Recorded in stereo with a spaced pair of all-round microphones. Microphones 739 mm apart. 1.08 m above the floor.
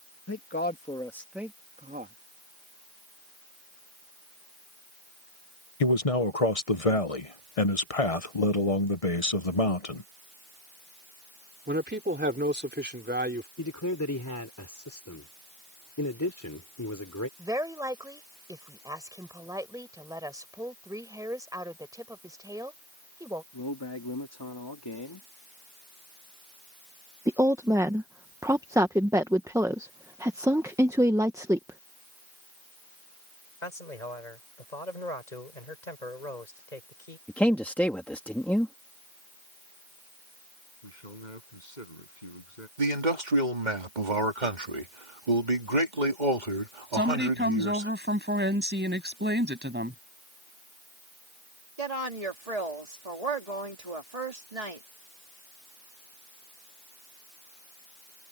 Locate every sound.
0.3 s a man speaking: 20° left (ahead or behind); by 2.2 s 15° right (ahead or behind)
5.8 s a man speaking: 55° left (ahead or behind)
11.7 s a man speaking: 15° right (ahead or behind)
13.6 s a man speaking: 25° left (ahead or behind)
17.4 s a woman speaking: 5° right (ahead or behind)
23.5 s a man speaking: 30° left (ahead or behind)
27.3 s a woman speaking: 5° right (ahead or behind)
33.6 s a man speaking: 70° left (ahead or behind)
37.3 s a man speaking: centre (ahead or behind)
40.8 s a man speaking: 75° left (ahead or behind)
42.8 s a man speaking: 75° right (ahead or behind)
46.9 s a woman speaking: 15° right (ahead or behind)
51.8 s a woman speaking: 55° right (ahead or behind)